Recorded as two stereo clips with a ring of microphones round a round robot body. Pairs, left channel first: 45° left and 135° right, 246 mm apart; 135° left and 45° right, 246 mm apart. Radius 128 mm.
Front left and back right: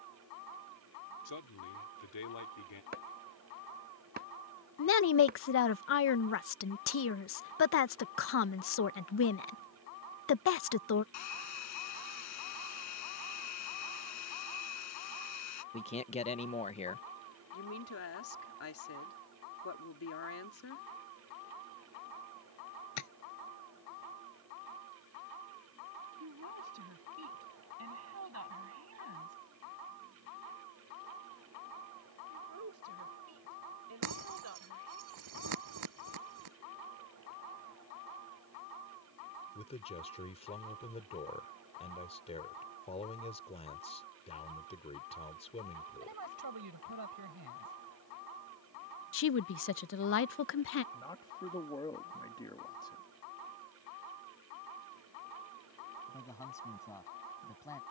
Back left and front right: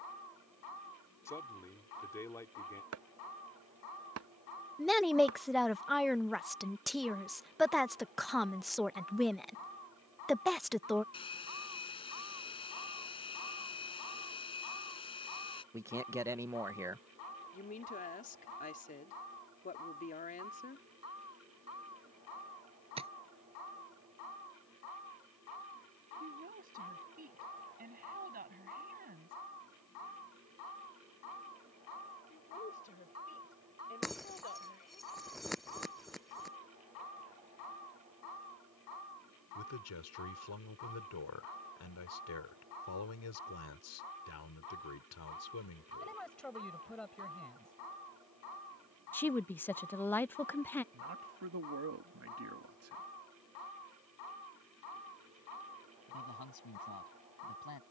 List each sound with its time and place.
1.2 s a man speaking: 55° left
2.9 s chopping: 80° right
4.8 s a woman speaking: 45° left
11.1 s a hair dryer: 65° left
15.7 s a man speaking: 20° left
17.5 s a woman speaking: 75° left
23.0 s tapping: 25° left
26.2 s a woman speaking: 100° right
32.3 s a woman speaking: 165° right
34.0 s breaking glass: 135° right
39.5 s a man speaking: 110° left
46.0 s a man speaking: 140° right
49.1 s a woman speaking: 55° left
50.9 s a man speaking: 30° right
56.1 s a man speaking: 125° left